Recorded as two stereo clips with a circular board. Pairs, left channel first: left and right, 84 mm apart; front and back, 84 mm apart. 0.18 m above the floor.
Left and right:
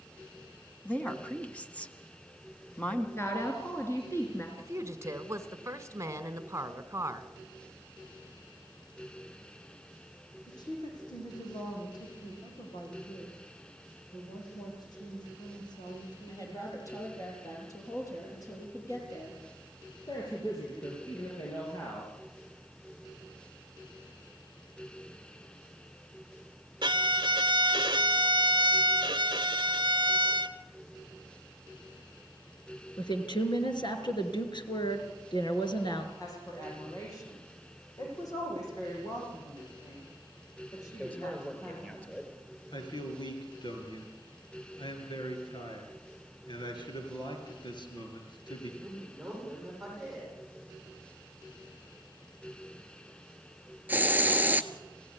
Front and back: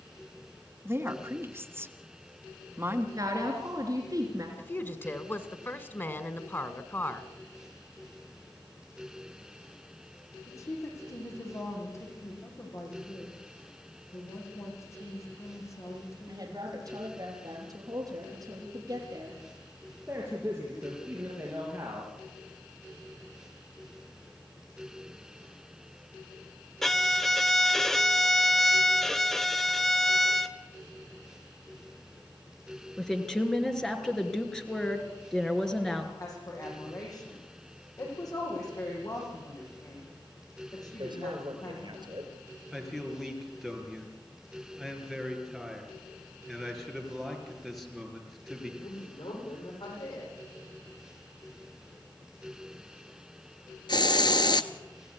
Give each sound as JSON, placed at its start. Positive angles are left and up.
{"t": 0.8, "sound": "a woman speaking", "azimuth_deg": 150, "distance_m": 1.7}
{"t": 3.2, "sound": "a woman speaking", "azimuth_deg": 145, "distance_m": 2.5}
{"t": 4.6, "sound": "a woman speaking", "azimuth_deg": -50, "distance_m": 1.4}
{"t": 10.5, "sound": "a woman speaking", "azimuth_deg": 55, "distance_m": 7.5}
{"t": 16.3, "sound": "a woman speaking", "azimuth_deg": 135, "distance_m": 5.5}
{"t": 20.1, "sound": "a man speaking", "azimuth_deg": 120, "distance_m": 4.5}
{"t": 26.8, "sound": "a violin", "azimuth_deg": -85, "distance_m": 0.9}
{"t": 33.0, "sound": "a woman speaking", "azimuth_deg": 85, "distance_m": 3.0}
{"t": 36.2, "sound": "a woman speaking", "azimuth_deg": 45, "distance_m": 9.0}
{"t": 41.0, "sound": "a man speaking", "azimuth_deg": 165, "distance_m": 4.0}
{"t": 42.7, "sound": "a man speaking", "azimuth_deg": 90, "distance_m": 4.0}
{"t": 48.8, "sound": "a woman speaking", "azimuth_deg": 0, "distance_m": 9.5}
{"t": 53.9, "sound": "a hiss", "azimuth_deg": -25, "distance_m": 0.9}